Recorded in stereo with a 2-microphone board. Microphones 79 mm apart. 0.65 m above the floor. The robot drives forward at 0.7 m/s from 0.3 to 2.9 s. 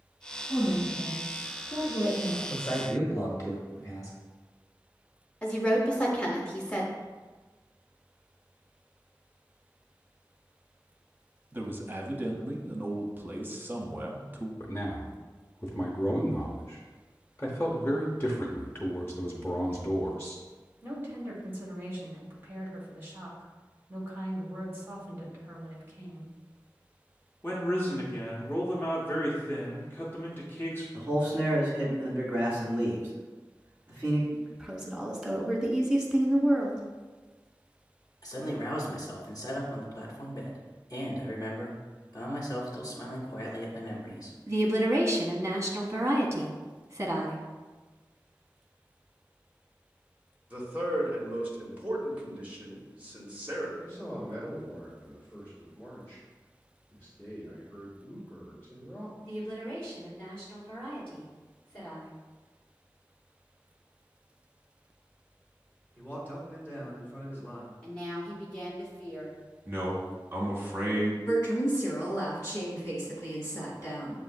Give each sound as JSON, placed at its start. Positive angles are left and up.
{"t": 0.5, "sound": "a woman speaking", "side_deg": 50, "distance_m": 1.8}
{"t": 2.5, "sound": "a man speaking", "side_deg": 50, "distance_m": 1.7}
{"t": 5.4, "sound": "a woman speaking", "side_deg": 15, "distance_m": 0.6}
{"t": 11.5, "sound": "a man speaking", "side_deg": -25, "distance_m": 0.6}
{"t": 14.6, "sound": "a man speaking", "side_deg": 25, "distance_m": 0.6}
{"t": 20.8, "sound": "a woman speaking", "side_deg": -25, "distance_m": 1.4}
{"t": 27.4, "sound": "a man speaking", "side_deg": 30, "distance_m": 0.8}
{"t": 30.9, "sound": "a man speaking", "side_deg": -25, "distance_m": 1.7}
{"t": 34.3, "sound": "a woman speaking", "side_deg": -5, "distance_m": 0.7}
{"t": 38.2, "sound": "a man speaking", "side_deg": 55, "distance_m": 1.3}
{"t": 44.5, "sound": "a woman speaking", "side_deg": -35, "distance_m": 0.8}
{"t": 50.5, "sound": "a man speaking", "side_deg": -20, "distance_m": 1.2}
{"t": 53.8, "sound": "a man speaking", "side_deg": 20, "distance_m": 1.5}
{"t": 59.2, "sound": "a woman speaking", "side_deg": 10, "distance_m": 1.9}
{"t": 66.0, "sound": "a man speaking", "side_deg": 20, "distance_m": 1.3}
{"t": 67.8, "sound": "a woman speaking", "side_deg": 10, "distance_m": 1.4}
{"t": 69.7, "sound": "a man speaking", "side_deg": -25, "distance_m": 1.1}
{"t": 71.3, "sound": "a woman speaking", "side_deg": 45, "distance_m": 1.6}